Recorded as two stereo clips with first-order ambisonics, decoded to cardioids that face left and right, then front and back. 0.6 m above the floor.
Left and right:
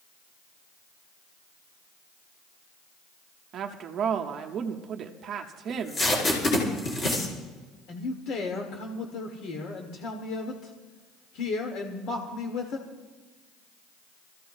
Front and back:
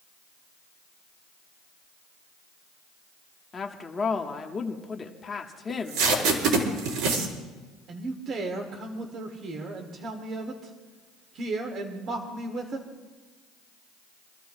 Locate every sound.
3.5 s a woman speaking: 60° right, 1.1 m
5.7 s tape being pulled: 160° left, 4.5 m
7.9 s a man speaking: 130° left, 1.8 m